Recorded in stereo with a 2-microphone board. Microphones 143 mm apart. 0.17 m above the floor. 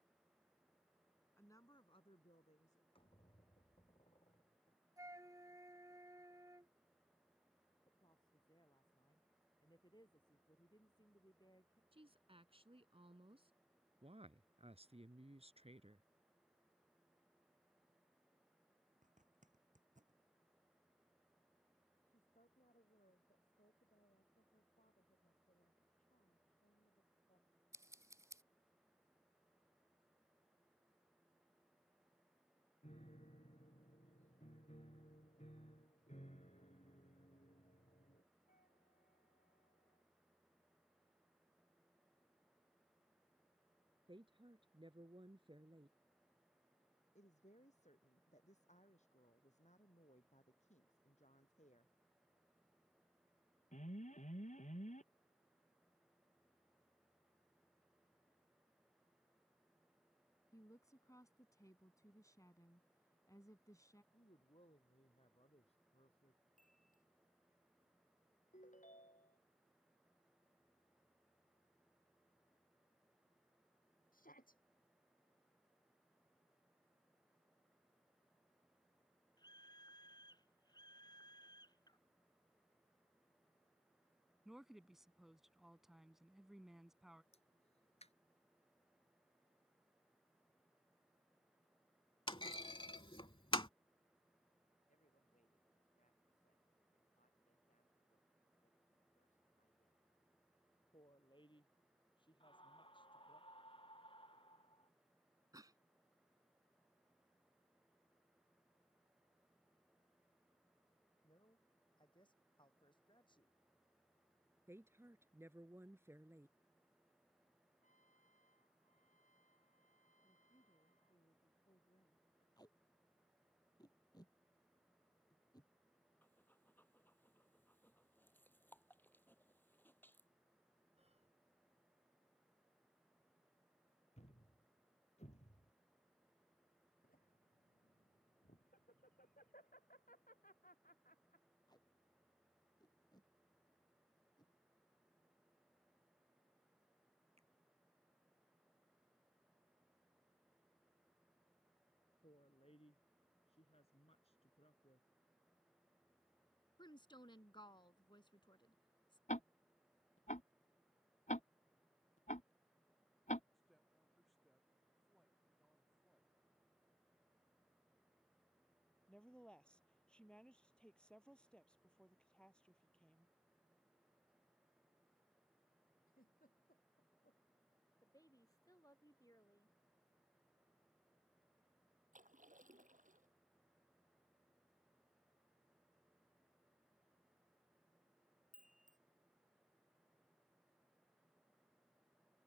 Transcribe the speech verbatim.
A number of other buildings. Fox was there last night, and if it is a secret, he didn't seem to be big. She's actually almost... Why? Asked the amused trader. He spoke not a word, but spoke the direction his father had left her with a charm of expression. Faint heart never won fair late. It is very certain that this Irish girl was not annoyed by the kinks in John's hair. He looks across the table to the shadow, as if the shadow... He would willingly have others perfect. Shit! Nor could it be supposed at all times in every man's power. Poor lady, she has much to bless. No, I guess I'll first judge you. Faint heart never won fair late. Poor lady, she has much to put up with. Brimstone and gall, the voice retorted. Step after step, flight beyond flight. Nevertheless, she managed to take several steps before the catastrophe came. The babies still love you dearly.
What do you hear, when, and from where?
1.4 s a woman speaking: 15° left (ahead or behind); by 2.9 s 60° left (ahead or behind)
3.0 s a squeak: 40° left (ahead or behind)
5.0 s a flute: 25° right (ahead or behind)
7.9 s a woman speaking: 30° left (ahead or behind)
11.9 s a woman speaking: 40° right (ahead or behind)
14.0 s a woman speaking: 45° right (ahead or behind)
19.0 s a zipper: 60° right (ahead or behind)
22.1 s a woman speaking: 60° left (ahead or behind)
27.7 s scissors: 20° right (ahead or behind)
32.8 s a piano: 55° left (ahead or behind)
38.5 s a flute: 75° left (ahead or behind)
44.1 s a woman speaking: 35° right (ahead or behind)
47.1 s a woman speaking: 55° left (ahead or behind)
53.7 s an alarm: 60° left (ahead or behind)
60.5 s a woman speaking: 25° left (ahead or behind)
64.1 s a man speaking: 45° left (ahead or behind)
66.6 s a chime: 70° left (ahead or behind)
68.5 s a ringtone: 60° left (ahead or behind)
74.1 s a shout: 80° left
79.4 s a scream: 30° left (ahead or behind)
84.5 s a woman speaking: centre (ahead or behind)
87.3 s a pop: 50° left (ahead or behind)
92.3 s a clunk: 35° left (ahead or behind)
94.9 s a man speaking: 60° left (ahead or behind)
100.9 s a woman speaking: 35° left (ahead or behind)
102.4 s a scream: 40° left (ahead or behind)
105.5 s a cough: 25° right (ahead or behind)
111.2 s a man speaking: 35° left (ahead or behind)
114.7 s a woman speaking: 20° right (ahead or behind)
117.8 s a trumpet: 60° left (ahead or behind)
120.2 s a woman speaking: 40° left (ahead or behind)
122.6 s tape being pulled: 30° left (ahead or behind)
126.2 s breathing: 15° left (ahead or behind)
131.0 s whispering: 50° right (ahead or behind)
134.2 s a thud: 50° left (ahead or behind)
137.0 s laughter: 75° left (ahead or behind)
141.7 s tape being pulled: 30° left (ahead or behind)
147.4 s a finger snap: 45° right (ahead or behind)
152.2 s a woman speaking: 45° left (ahead or behind)
156.8 s a woman speaking: 35° left (ahead or behind)
159.3 s ticking: 60° left (ahead or behind)
163.5 s a woman speaking: centre (ahead or behind)
169.1 s a woman speaking: 5° left (ahead or behind)
176.1 s a giggle: 75° left (ahead or behind)
178.0 s a woman speaking: 25° left (ahead or behind)
182.1 s a splash: 65° right (ahead or behind)
188.5 s a chime: 65° right (ahead or behind)